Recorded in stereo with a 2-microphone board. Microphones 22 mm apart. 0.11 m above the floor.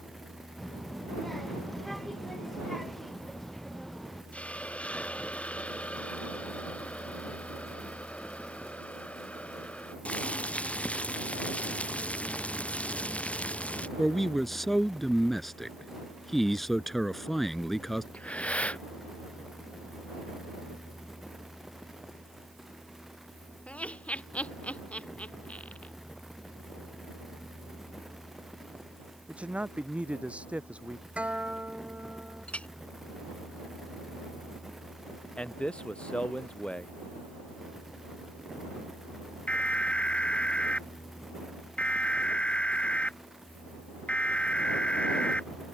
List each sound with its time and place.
0.6 s a child speaking: 10° left (ahead or behind)
4.3 s a hiss: 80° left
10.1 s boiling: 85° left
14.0 s a man speaking: 5° left (ahead or behind)
18.1 s breathing: 80° left
23.7 s laughter: 85° left
29.3 s a man speaking: 75° right (ahead or behind)
31.2 s a guitar: 75° right (ahead or behind)
32.5 s a clink: 65° left (ahead or behind)
35.4 s a man speaking: 55° left (ahead or behind)
39.5 s an alarm: 75° left (ahead or behind)